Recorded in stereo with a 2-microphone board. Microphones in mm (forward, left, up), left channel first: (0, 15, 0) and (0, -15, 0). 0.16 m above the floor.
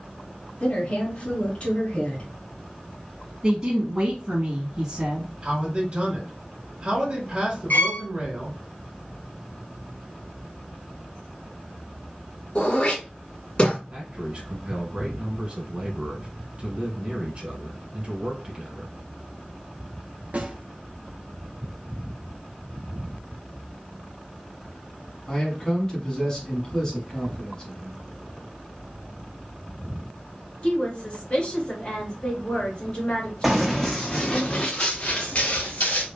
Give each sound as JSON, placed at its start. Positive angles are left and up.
{"t": 0.6, "sound": "a woman speaking", "side_deg": 35, "distance_m": 1.6}
{"t": 3.4, "sound": "a woman speaking", "side_deg": -20, "distance_m": 1.1}
{"t": 5.4, "sound": "a man speaking", "side_deg": -25, "distance_m": 2.0}
{"t": 7.7, "sound": "a violin", "side_deg": 75, "distance_m": 0.5}
{"t": 12.6, "sound": "throat clearing", "side_deg": 40, "distance_m": 1.3}
{"t": 13.9, "sound": "a man speaking", "side_deg": -35, "distance_m": 1.7}
{"t": 20.3, "sound": "a snare drum", "side_deg": -55, "distance_m": 1.2}
{"t": 25.3, "sound": "a man speaking", "side_deg": 20, "distance_m": 1.1}
{"t": 30.6, "sound": "a woman speaking", "side_deg": 40, "distance_m": 2.0}
{"t": 33.4, "sound": "running footsteps", "side_deg": -5, "distance_m": 0.6}